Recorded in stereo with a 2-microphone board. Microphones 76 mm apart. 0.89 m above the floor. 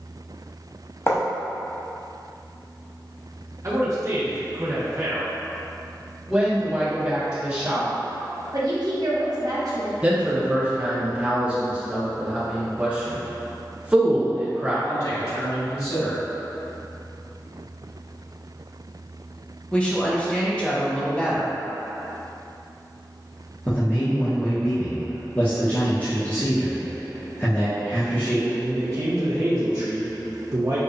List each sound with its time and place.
1.1 s writing: 40° left (ahead or behind), 0.8 m
3.6 s a man speaking: 40° right (ahead or behind), 1.2 m
6.3 s a woman speaking: 10° right (ahead or behind), 1.4 m
8.5 s a woman speaking: 65° right (ahead or behind), 1.1 m
10.0 s a man speaking: 15° right (ahead or behind), 0.8 m
14.9 s a man speaking: 65° left (ahead or behind), 2.0 m
19.7 s a woman speaking: 15° left (ahead or behind), 0.8 m
23.7 s a man speaking: 25° left (ahead or behind), 1.0 m
28.5 s a man speaking: 65° right (ahead or behind), 0.7 m